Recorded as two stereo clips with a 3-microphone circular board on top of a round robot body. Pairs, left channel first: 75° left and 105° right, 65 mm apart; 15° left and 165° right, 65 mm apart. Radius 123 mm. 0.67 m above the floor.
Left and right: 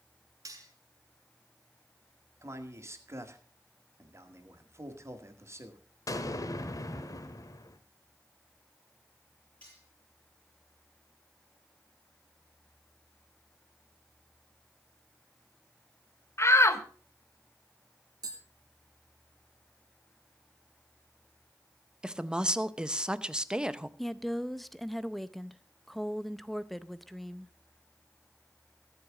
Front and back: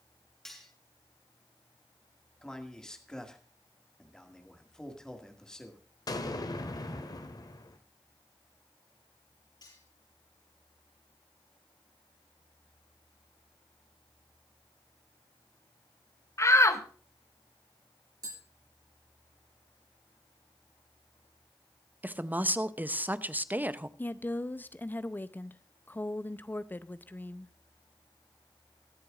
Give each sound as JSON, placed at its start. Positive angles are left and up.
{"t": 0.5, "sound": "cutlery clinking", "azimuth_deg": -70, "distance_m": 3.0}
{"t": 2.4, "sound": "a man speaking", "azimuth_deg": -65, "distance_m": 2.0}
{"t": 6.1, "sound": "an explosion", "azimuth_deg": 40, "distance_m": 1.1}
{"t": 9.6, "sound": "cutlery clinking", "azimuth_deg": 5, "distance_m": 9.5}
{"t": 16.4, "sound": "a shout", "azimuth_deg": 40, "distance_m": 1.5}
{"t": 18.2, "sound": "tapping", "azimuth_deg": -130, "distance_m": 5.0}
{"t": 22.0, "sound": "a woman speaking", "azimuth_deg": -165, "distance_m": 0.8}
{"t": 24.0, "sound": "a woman speaking", "azimuth_deg": -10, "distance_m": 0.7}